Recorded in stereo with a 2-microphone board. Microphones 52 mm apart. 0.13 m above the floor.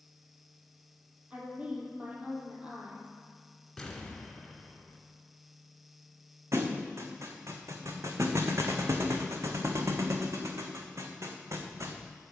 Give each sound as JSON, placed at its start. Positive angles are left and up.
{"t": 1.3, "sound": "a woman speaking", "side_deg": -25, "distance_m": 3.5}
{"t": 3.8, "sound": "an explosion", "side_deg": 5, "distance_m": 1.9}
{"t": 6.5, "sound": "a thud", "side_deg": -70, "distance_m": 1.3}